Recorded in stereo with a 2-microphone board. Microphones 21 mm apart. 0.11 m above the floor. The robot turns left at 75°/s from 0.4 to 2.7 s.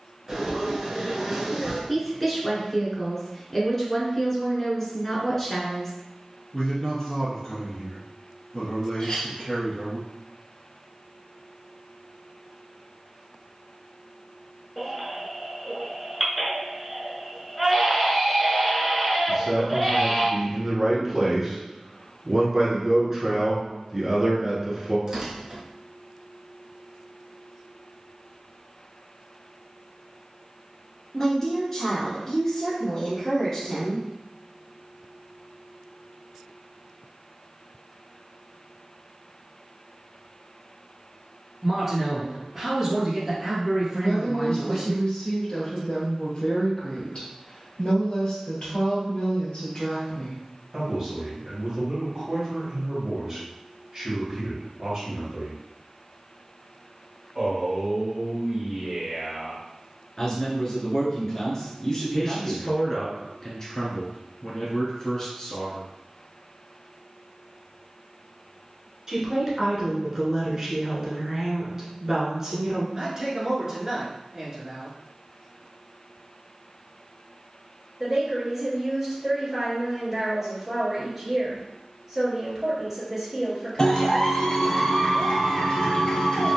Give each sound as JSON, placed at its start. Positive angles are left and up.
{"t": 0.3, "sound": "frying", "side_deg": -20, "distance_m": 1.3}
{"t": 1.9, "sound": "a woman speaking", "side_deg": 0, "distance_m": 1.1}
{"t": 6.5, "sound": "a man speaking", "side_deg": 10, "distance_m": 1.9}
{"t": 9.0, "sound": "a clink", "side_deg": 60, "distance_m": 1.9}
{"t": 14.8, "sound": "a baby crying", "side_deg": 0, "distance_m": 0.9}
{"t": 19.3, "sound": "a man speaking", "side_deg": -15, "distance_m": 1.1}
{"t": 25.1, "sound": "tearing paper", "side_deg": -35, "distance_m": 1.1}
{"t": 31.1, "sound": "a woman speaking", "side_deg": 25, "distance_m": 1.2}
{"t": 41.6, "sound": "a man speaking", "side_deg": 0, "distance_m": 1.6}
{"t": 43.9, "sound": "a woman speaking", "side_deg": 55, "distance_m": 1.8}
{"t": 50.7, "sound": "a man speaking", "side_deg": -25, "distance_m": 1.7}
{"t": 57.4, "sound": "a man speaking", "side_deg": -30, "distance_m": 1.9}
{"t": 60.2, "sound": "a man speaking", "side_deg": 30, "distance_m": 1.1}
{"t": 62.1, "sound": "a man speaking", "side_deg": 25, "distance_m": 1.6}
{"t": 69.1, "sound": "a woman speaking", "side_deg": -20, "distance_m": 1.1}
{"t": 73.0, "sound": "a man speaking", "side_deg": -25, "distance_m": 1.2}
{"t": 78.0, "sound": "a woman speaking", "side_deg": -10, "distance_m": 1.9}
{"t": 83.8, "sound": "a clap", "side_deg": 50, "distance_m": 1.6}